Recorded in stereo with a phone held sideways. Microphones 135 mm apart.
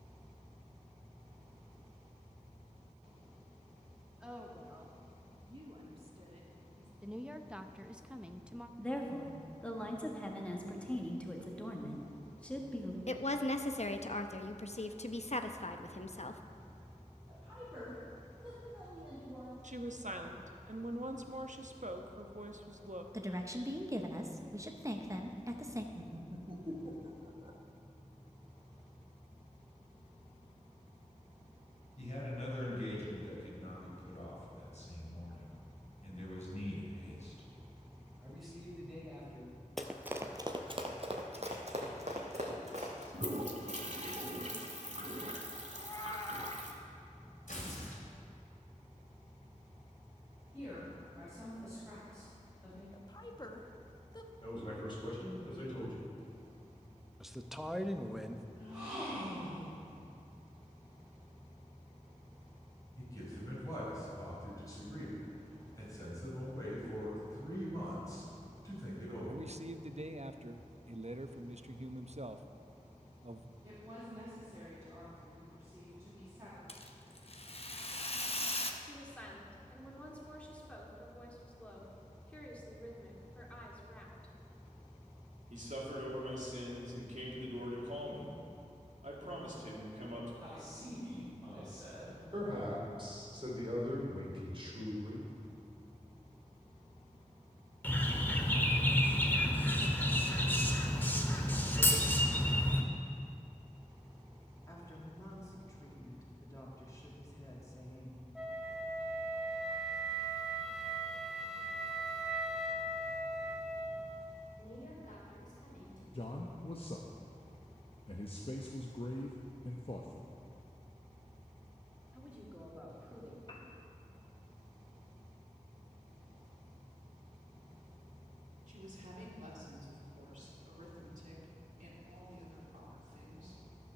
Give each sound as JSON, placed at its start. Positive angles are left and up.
{"t": 4.2, "sound": "a woman speaking", "side_deg": -5, "distance_m": 1.4}
{"t": 7.0, "sound": "a woman speaking", "side_deg": -5, "distance_m": 0.5}
{"t": 8.8, "sound": "a woman speaking", "side_deg": 10, "distance_m": 1.3}
{"t": 13.1, "sound": "a woman speaking", "side_deg": 55, "distance_m": 0.6}
{"t": 17.3, "sound": "a woman speaking", "side_deg": -10, "distance_m": 2.5}
{"t": 19.6, "sound": "a woman speaking", "side_deg": -65, "distance_m": 0.8}
{"t": 23.1, "sound": "a woman speaking", "side_deg": -25, "distance_m": 0.6}
{"t": 25.9, "sound": "laughter", "side_deg": -40, "distance_m": 1.4}
{"t": 32.0, "sound": "a man speaking", "side_deg": 60, "distance_m": 4.5}
{"t": 38.2, "sound": "a man speaking", "side_deg": 0, "distance_m": 4.0}
{"t": 39.8, "sound": "running footsteps", "side_deg": 0, "distance_m": 0.8}
{"t": 43.1, "sound": "a toilet flushing", "side_deg": -60, "distance_m": 1.2}
{"t": 45.7, "sound": "a cat meowing", "side_deg": 30, "distance_m": 0.9}
{"t": 47.5, "sound": "tearing paper", "side_deg": 75, "distance_m": 2.0}
{"t": 50.5, "sound": "a woman speaking", "side_deg": 0, "distance_m": 4.5}
{"t": 52.9, "sound": "a woman speaking", "side_deg": 30, "distance_m": 1.0}
{"t": 54.4, "sound": "a man speaking", "side_deg": 35, "distance_m": 4.5}
{"t": 57.2, "sound": "a man speaking", "side_deg": -5, "distance_m": 0.6}
{"t": 58.6, "sound": "a gasp", "side_deg": -10, "distance_m": 4.0}
{"t": 63.0, "sound": "a man speaking", "side_deg": 25, "distance_m": 4.0}
{"t": 69.3, "sound": "a man speaking", "side_deg": -55, "distance_m": 0.5}
{"t": 73.6, "sound": "a woman speaking", "side_deg": -25, "distance_m": 2.0}
{"t": 76.7, "sound": "a rattle", "side_deg": 50, "distance_m": 0.7}
{"t": 78.8, "sound": "a woman speaking", "side_deg": 10, "distance_m": 1.8}
{"t": 85.5, "sound": "a man speaking", "side_deg": -65, "distance_m": 2.5}
{"t": 90.4, "sound": "a man speaking", "side_deg": 10, "distance_m": 4.0}
{"t": 92.3, "sound": "a man speaking", "side_deg": -40, "distance_m": 3.0}
{"t": 97.8, "sound": "a bird", "side_deg": 15, "distance_m": 0.9}
{"t": 101.8, "sound": "a dropped coin", "side_deg": 15, "distance_m": 1.2}
{"t": 104.7, "sound": "a woman speaking", "side_deg": 25, "distance_m": 1.9}
{"t": 108.3, "sound": "a flute", "side_deg": -5, "distance_m": 0.8}
{"t": 114.6, "sound": "a woman speaking", "side_deg": 70, "distance_m": 3.0}
{"t": 116.1, "sound": "a man speaking", "side_deg": 45, "distance_m": 0.7}
{"t": 122.1, "sound": "a woman speaking", "side_deg": -10, "distance_m": 1.9}
{"t": 123.5, "sound": "a piano", "side_deg": 40, "distance_m": 1.2}
{"t": 128.7, "sound": "a woman speaking", "side_deg": -70, "distance_m": 2.5}